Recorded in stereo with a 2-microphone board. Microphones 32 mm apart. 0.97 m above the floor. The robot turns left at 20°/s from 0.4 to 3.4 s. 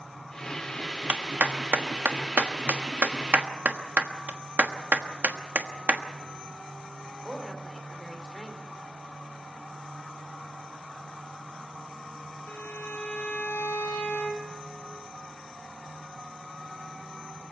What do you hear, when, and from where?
1.1 s a clap: 65° right (ahead or behind), 1.3 m
7.2 s a woman speaking: 10° right (ahead or behind), 4 m
12.5 s a violin: 65° left (ahead or behind), 4 m